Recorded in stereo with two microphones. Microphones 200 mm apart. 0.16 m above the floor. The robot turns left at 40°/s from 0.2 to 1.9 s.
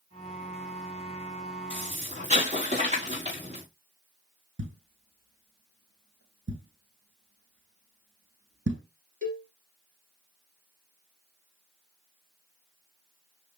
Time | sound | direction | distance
1.7 | an explosion | 25° right (ahead or behind) | 5 m
4.6 | a thud | 75° right (ahead or behind) | 3 m
9.2 | a cowbell | 40° right (ahead or behind) | 2.5 m